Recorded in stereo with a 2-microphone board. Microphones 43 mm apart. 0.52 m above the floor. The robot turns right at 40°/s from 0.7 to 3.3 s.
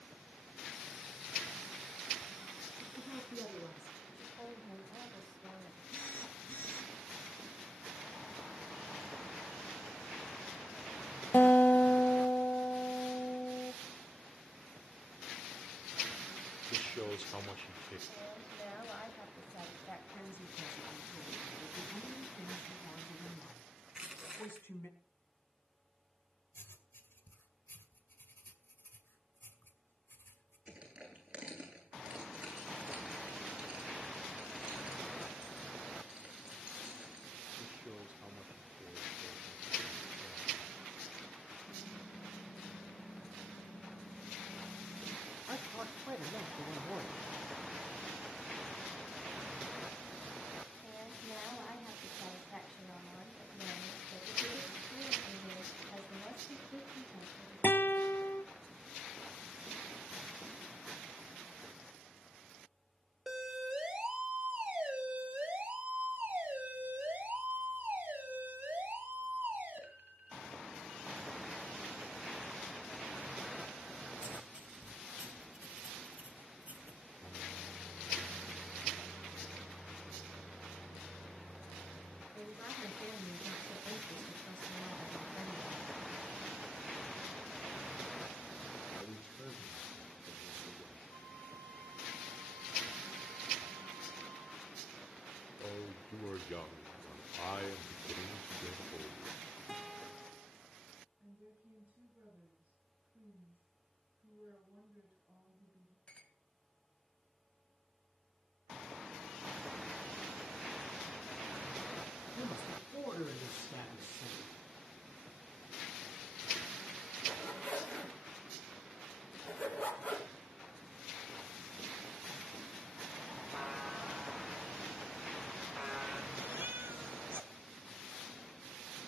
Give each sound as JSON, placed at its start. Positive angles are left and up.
{"t": 2.8, "sound": "a woman speaking", "side_deg": 15, "distance_m": 5.5}
{"t": 4.2, "sound": "a woman speaking", "side_deg": 5, "distance_m": 2.5}
{"t": 5.9, "sound": "a phone buzzing", "side_deg": 50, "distance_m": 3.5}
{"t": 11.3, "sound": "a guitar", "side_deg": 50, "distance_m": 0.5}
{"t": 16.7, "sound": "a man speaking", "side_deg": 20, "distance_m": 1.2}
{"t": 18.1, "sound": "a woman speaking", "side_deg": 25, "distance_m": 3.5}
{"t": 20.1, "sound": "a woman speaking", "side_deg": 70, "distance_m": 4.5}
{"t": 23.9, "sound": "crushing", "side_deg": -15, "distance_m": 6.0}
{"t": 26.5, "sound": "writing", "side_deg": 65, "distance_m": 2.5}
{"t": 30.7, "sound": "crushing", "side_deg": -30, "distance_m": 8.0}
{"t": 37.6, "sound": "a man speaking", "side_deg": -40, "distance_m": 1.1}
{"t": 41.7, "sound": "typing on a keyboard", "side_deg": 70, "distance_m": 6.0}
{"t": 45.5, "sound": "a man speaking", "side_deg": -40, "distance_m": 1.6}
{"t": 50.8, "sound": "a woman speaking", "side_deg": 15, "distance_m": 3.5}
{"t": 57.6, "sound": "a guitar", "side_deg": 55, "distance_m": 0.7}
{"t": 63.3, "sound": "a siren", "side_deg": -10, "distance_m": 2.5}
{"t": 69.8, "sound": "an alarm", "side_deg": -40, "distance_m": 8.5}
{"t": 74.2, "sound": "writing", "side_deg": -35, "distance_m": 3.5}
{"t": 77.2, "sound": "a microwave", "side_deg": 25, "distance_m": 1.5}
{"t": 82.3, "sound": "a woman speaking", "side_deg": 30, "distance_m": 7.5}
{"t": 88.9, "sound": "a man speaking", "side_deg": 35, "distance_m": 6.5}
{"t": 91.1, "sound": "a flute", "side_deg": 45, "distance_m": 2.5}
{"t": 95.6, "sound": "a man speaking", "side_deg": 30, "distance_m": 1.0}
{"t": 99.7, "sound": "a guitar", "side_deg": 5, "distance_m": 1.2}
{"t": 101.2, "sound": "a woman speaking", "side_deg": -40, "distance_m": 8.5}
{"t": 106.1, "sound": "a clink", "side_deg": 30, "distance_m": 2.0}
{"t": 112.3, "sound": "a man speaking", "side_deg": 70, "distance_m": 5.0}
{"t": 117.3, "sound": "a zipper", "side_deg": 45, "distance_m": 5.0}
{"t": 123.5, "sound": "a buzzer", "side_deg": -5, "distance_m": 3.5}
{"t": 126.3, "sound": "a baby crying", "side_deg": -65, "distance_m": 1.8}